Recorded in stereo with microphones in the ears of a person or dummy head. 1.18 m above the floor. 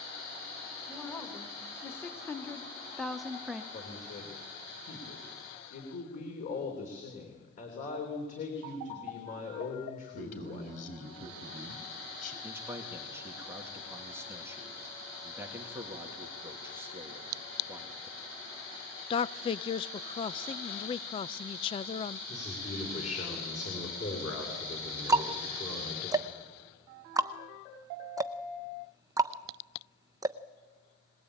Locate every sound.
0.9 s a woman speaking: 10° left (ahead or behind), 2.5 m; by 3.6 s 15° right (ahead or behind), 1.0 m
3.7 s a man speaking: 35° left (ahead or behind), 3 m
10.1 s a man speaking: 55° left (ahead or behind), 5.5 m
12.4 s a man speaking: 5° right (ahead or behind), 2 m
19.1 s a man speaking: 35° left (ahead or behind), 0.6 m
22.3 s a man speaking: 30° left (ahead or behind), 4.5 m
25.1 s ticking: 25° right (ahead or behind), 0.6 m